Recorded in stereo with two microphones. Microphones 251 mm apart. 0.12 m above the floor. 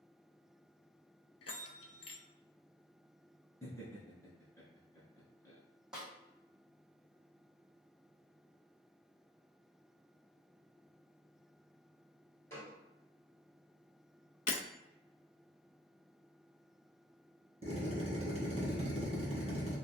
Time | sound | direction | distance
1.4 | a bell | 65° left (ahead or behind) | 0.5 m
3.6 | laughter | 10° left (ahead or behind) | 1.2 m
5.9 | a snare drum | centre (ahead or behind) | 1.8 m
12.5 | a gunshot | 10° left (ahead or behind) | 2.0 m
14.5 | breaking glass | 75° left (ahead or behind) | 0.5 m
17.6 | a drill | 25° right (ahead or behind) | 1.6 m